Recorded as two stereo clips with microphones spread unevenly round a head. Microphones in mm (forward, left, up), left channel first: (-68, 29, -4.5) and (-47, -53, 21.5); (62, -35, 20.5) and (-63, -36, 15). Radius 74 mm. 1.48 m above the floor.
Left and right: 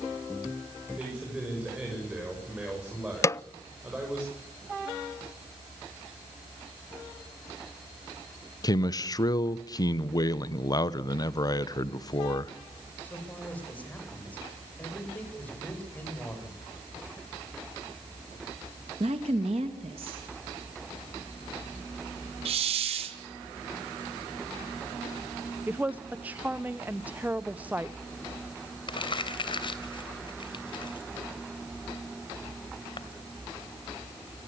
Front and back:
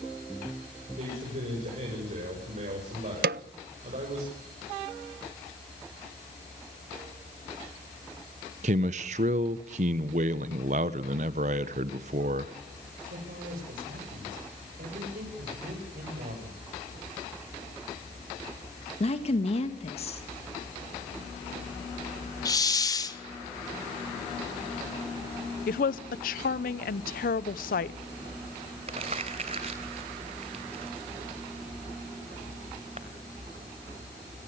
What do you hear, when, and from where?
1.0 s a man speaking: 150° right, 7 m
3.2 s a snare drum: 165° left, 0.6 m
8.6 s a man speaking: 140° left, 1.1 m
13.0 s a man speaking: 175° left, 7.5 m
19.0 s a woman speaking: 35° right, 2 m
22.4 s a hiss: 60° right, 1.9 m
25.7 s a woman speaking: 5° left, 0.9 m
28.9 s crumpling: 130° left, 2.5 m